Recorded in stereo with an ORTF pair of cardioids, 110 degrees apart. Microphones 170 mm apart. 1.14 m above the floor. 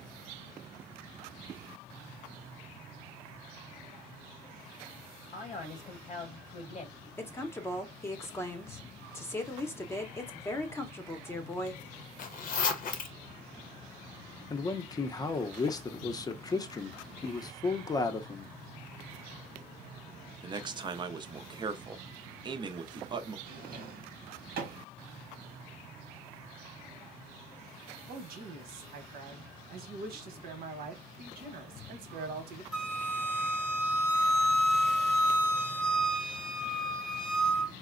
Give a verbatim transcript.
Ion is compelled to admit. It's comfortable, he exclaims. To say the least of it, it's very comfortable, dear boy. And when King Howell wist that it was Sir Tristram, he was full glad of him. The next time I was more careful, aiming with the utmost. Oh, genius, I cried. As you wish to spare my life, be generous and spare it altogether.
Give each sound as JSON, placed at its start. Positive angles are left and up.
{"t": 5.3, "sound": "a man speaking", "azimuth_deg": 35, "distance_m": 0.8}
{"t": 7.2, "sound": "a woman speaking", "azimuth_deg": 15, "distance_m": 0.7}
{"t": 12.2, "sound": "a zipper", "azimuth_deg": 55, "distance_m": 0.7}
{"t": 14.5, "sound": "a man speaking", "azimuth_deg": 25, "distance_m": 0.6}
{"t": 20.4, "sound": "a man speaking", "azimuth_deg": -25, "distance_m": 0.5}
{"t": 23.5, "sound": "a drawer", "azimuth_deg": -65, "distance_m": 1.1}
{"t": 28.1, "sound": "a man speaking", "azimuth_deg": -60, "distance_m": 1.0}
{"t": 32.7, "sound": "a flute", "azimuth_deg": 0, "distance_m": 1.0}